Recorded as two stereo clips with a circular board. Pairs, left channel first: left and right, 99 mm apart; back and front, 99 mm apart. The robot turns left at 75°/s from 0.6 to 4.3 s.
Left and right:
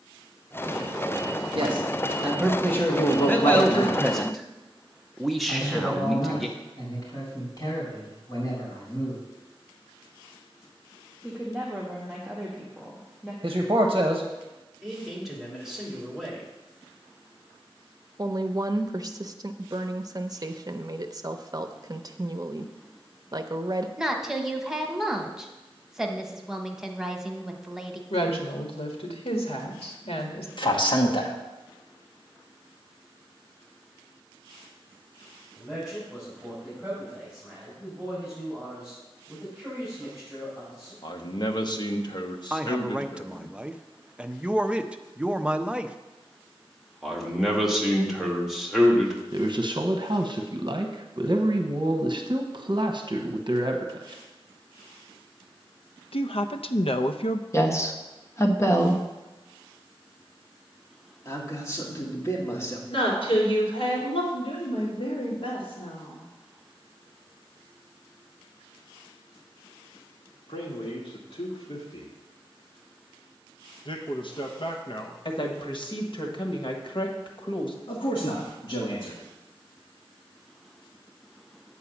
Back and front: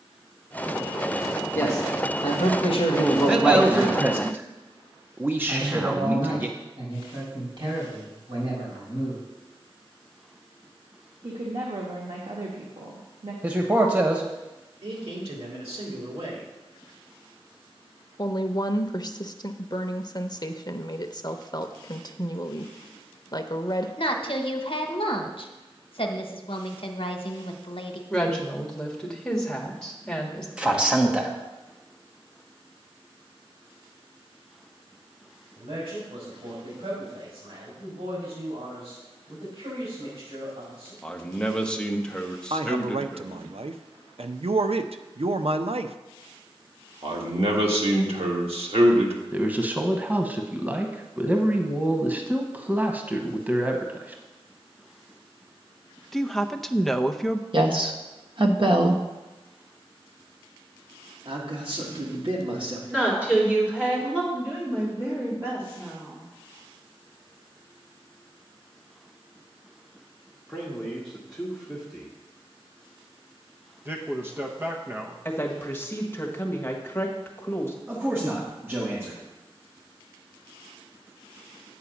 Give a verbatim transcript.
Yes, I'm pretty sure he will go Farewell well to the present. We shall meet again. And it hurt me terribly whenever I move. He could never learn like other people. His report says he came to them in a singular way. Only one persistent burning sensation made itself felt continually, like a red... Not till you've had lunch, said Missus Wilmington, rising with the lady. Reginald lifted his hat and... Farsanta. The merchant was a portly, purple-faced man who bore his new honours with a curious mixture of... I've never seen toads. I have a right to my life, and you're it. You're my life. I've never seen toads so little. There is a solid house, if you like, but every wall is still plastered with their advertising. Do you happen to know if you're... Yes, a bell. I've got something to bid myself. Not till you've had lunch. I'm doing my very best now. Train leaves at two fifty. Dick would have stepped back now. As I perceived her coming, I crept close. Of course not, Joe answered.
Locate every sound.
1.6 s a man speaking: 110° right, 1.3 m; by 4.1 s 55° left, 1.3 m
3.3 s a man speaking: 75° left, 0.6 m; by 6.5 s straight ahead, 0.6 m
5.5 s a man speaking: 40° left, 4.5 m
11.2 s a woman speaking: 10° right, 1.3 m
13.4 s a man speaking: 55° right, 0.9 m
14.8 s a man speaking: 5° right, 3 m
18.2 s a woman speaking: 135° right, 0.6 m
24.0 s a woman speaking: 175° right, 1.1 m
28.1 s a woman speaking: 95° left, 1.7 m
30.6 s a man speaking: 80° left, 1.3 m
35.6 s a man speaking: 5° right, 5.5 m
41.0 s a man speaking: 100° left, 0.9 m
42.5 s a man speaking: 10° right, 0.6 m
47.0 s a man speaking: 5° right, 1.8 m
49.3 s a man speaking: 70° right, 0.9 m
56.1 s a woman speaking: 90° left, 0.6 m
57.5 s a woman speaking: 30° left, 1.1 m
61.2 s a man speaking: 30° left, 2.5 m
62.9 s a woman speaking: 75° left, 3.5 m
64.3 s a woman speaking: 65° left, 2.5 m
70.5 s a man speaking: 90° left, 1.5 m
73.8 s a man speaking: 65° left, 1.0 m
75.2 s a woman speaking: 115° left, 1.4 m
77.9 s a man speaking: 65° left, 1.8 m